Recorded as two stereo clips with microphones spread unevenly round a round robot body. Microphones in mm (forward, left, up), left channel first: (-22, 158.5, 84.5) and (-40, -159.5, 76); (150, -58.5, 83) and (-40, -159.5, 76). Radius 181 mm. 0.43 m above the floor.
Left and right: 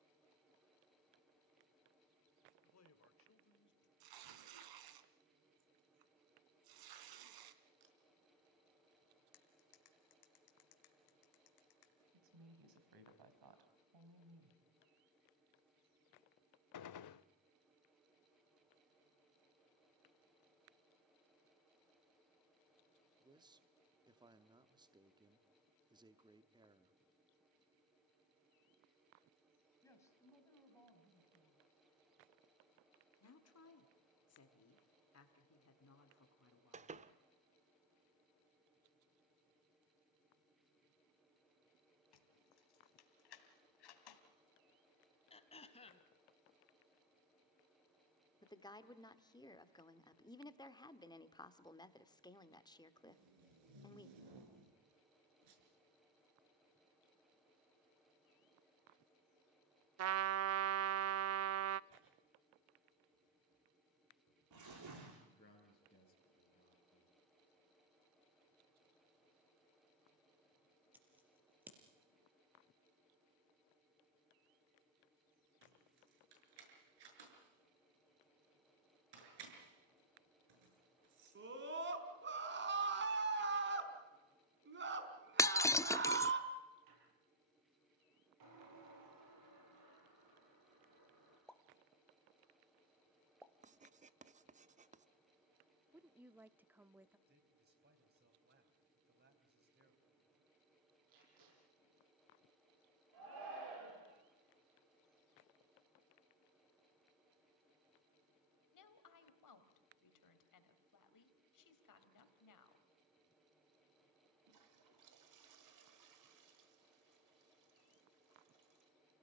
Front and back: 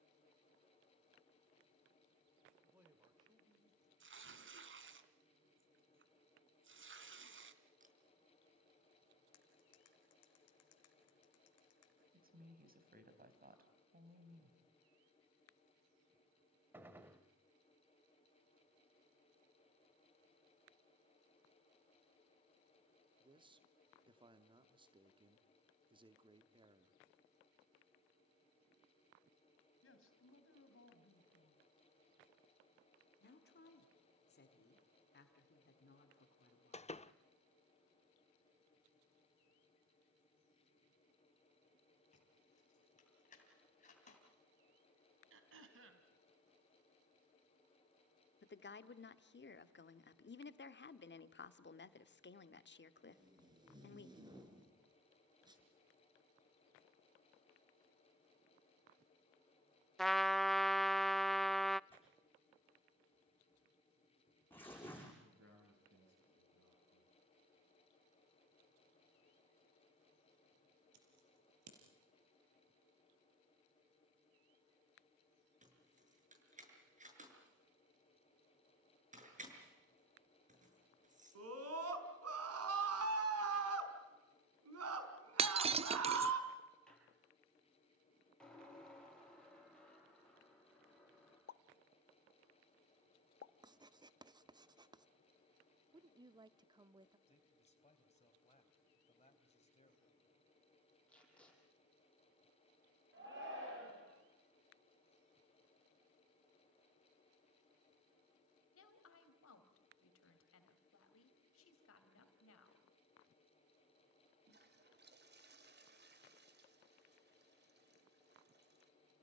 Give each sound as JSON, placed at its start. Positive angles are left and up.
{"t": 2.6, "sound": "a man speaking", "azimuth_deg": 125, "distance_m": 2.0}
{"t": 4.0, "sound": "tearing paper", "azimuth_deg": -115, "distance_m": 1.8}
{"t": 7.8, "sound": "a camera shutter", "azimuth_deg": -95, "distance_m": 4.5}
{"t": 9.3, "sound": "cutlery clinking", "azimuth_deg": 60, "distance_m": 2.5}
{"t": 12.1, "sound": "a woman speaking", "azimuth_deg": -100, "distance_m": 3.5}
{"t": 16.7, "sound": "a gunshot", "azimuth_deg": 125, "distance_m": 0.7}
{"t": 23.2, "sound": "a man speaking", "azimuth_deg": -145, "distance_m": 1.1}
{"t": 29.8, "sound": "a man speaking", "azimuth_deg": 5, "distance_m": 4.0}
{"t": 33.2, "sound": "a woman speaking", "azimuth_deg": 55, "distance_m": 1.8}
{"t": 36.7, "sound": "a door slam", "azimuth_deg": -30, "distance_m": 1.0}
{"t": 42.1, "sound": "keys jangling", "azimuth_deg": 95, "distance_m": 3.0}
{"t": 45.3, "sound": "throat clearing", "azimuth_deg": 160, "distance_m": 1.3}
{"t": 48.4, "sound": "a woman speaking", "azimuth_deg": 10, "distance_m": 1.3}
{"t": 53.1, "sound": "tape being pulled", "azimuth_deg": -80, "distance_m": 4.5}
{"t": 60.0, "sound": "a trumpet", "azimuth_deg": -60, "distance_m": 0.5}
{"t": 61.9, "sound": "tearing paper", "azimuth_deg": -55, "distance_m": 10.0}
{"t": 65.2, "sound": "a man speaking", "azimuth_deg": 160, "distance_m": 5.0}
{"t": 70.9, "sound": "scissors", "azimuth_deg": 180, "distance_m": 4.5}
{"t": 75.6, "sound": "keys jangling", "azimuth_deg": -95, "distance_m": 6.5}
{"t": 81.3, "sound": "a scream", "azimuth_deg": -150, "distance_m": 5.0}
{"t": 85.4, "sound": "breaking glass", "azimuth_deg": 165, "distance_m": 0.7}
{"t": 86.9, "sound": "a squeak", "azimuth_deg": -60, "distance_m": 7.0}
{"t": 91.5, "sound": "a pop", "azimuth_deg": 0, "distance_m": 0.8}
{"t": 93.6, "sound": "writing", "azimuth_deg": -115, "distance_m": 0.9}
{"t": 95.9, "sound": "a woman speaking", "azimuth_deg": -165, "distance_m": 0.7}
{"t": 97.3, "sound": "a man speaking", "azimuth_deg": -35, "distance_m": 4.0}
{"t": 101.1, "sound": "tape being pulled", "azimuth_deg": -55, "distance_m": 7.0}
{"t": 103.1, "sound": "a shout", "azimuth_deg": -115, "distance_m": 9.5}
{"t": 108.7, "sound": "a woman speaking", "azimuth_deg": 55, "distance_m": 3.0}
{"t": 114.5, "sound": "a toilet flushing", "azimuth_deg": -115, "distance_m": 2.5}